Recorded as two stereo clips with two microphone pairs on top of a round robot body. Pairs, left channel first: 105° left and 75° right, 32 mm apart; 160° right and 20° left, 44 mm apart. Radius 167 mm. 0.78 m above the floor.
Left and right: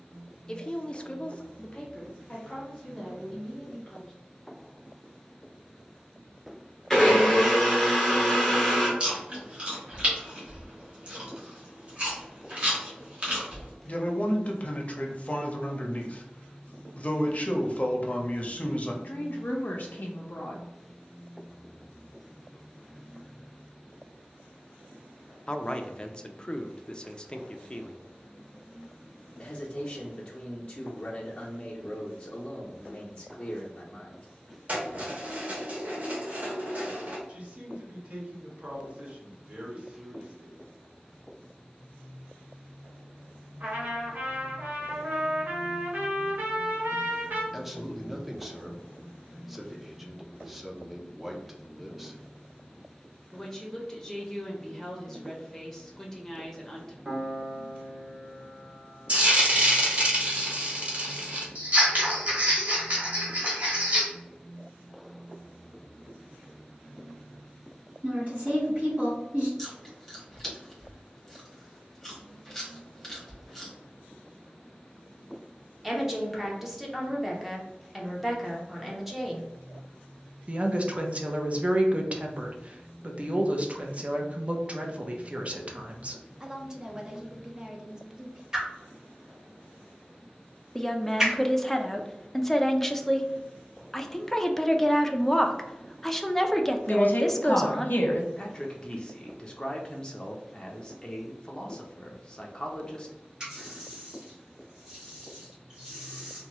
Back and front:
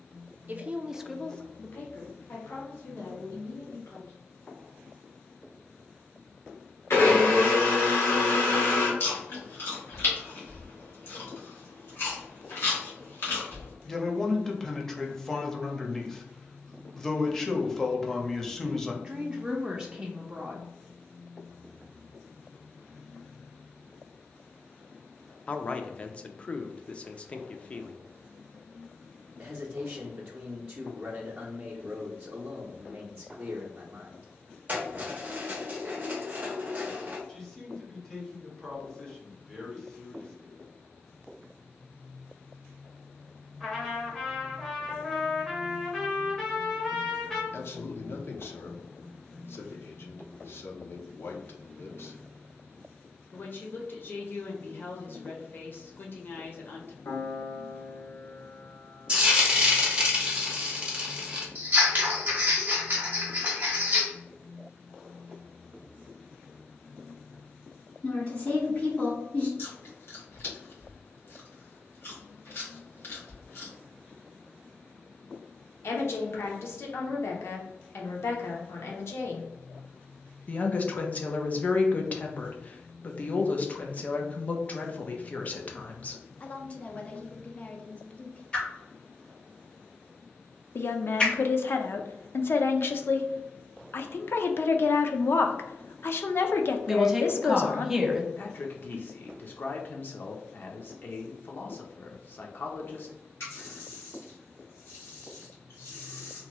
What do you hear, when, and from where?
0.5 s a woman speaking: 35° left, 0.7 m; by 4.1 s 170° right, 1.8 m
6.9 s a blender: 175° right, 1.7 m
9.0 s chewing: 130° right, 1.2 m
13.8 s a man speaking: 115° left, 0.8 m
19.0 s a woman speaking: 80° left, 0.5 m
25.5 s a man speaking: 155° left, 0.5 m
29.4 s a man speaking: 45° left, 0.7 m
34.7 s keys jangling: 35° right, 0.9 m
37.3 s a man speaking: 80° right, 1.4 m
43.6 s a trumpet: 80° right, 1.3 m
47.5 s a man speaking: 155° right, 0.7 m
53.3 s a woman speaking: 175° right, 1.1 m
57.0 s a piano: 145° right, 0.8 m
59.1 s frying: 40° right, 1.3 m
61.5 s scissors: 30° right, 1.0 m
68.0 s a woman speaking: 100° right, 1.7 m
69.6 s chewing: 165° right, 1.5 m
75.8 s a woman speaking: 155° right, 0.9 m
80.5 s a woman speaking: 110° right, 0.7 m
86.4 s a woman speaking: 120° right, 0.8 m
88.5 s a whoosh: 115° right, 1.1 m
90.8 s a woman speaking: 170° right, 0.5 m
96.9 s a woman speaking: 95° left, 0.7 m
98.4 s a man speaking: 175° left, 0.6 m
103.4 s a running tap: 145° right, 1.4 m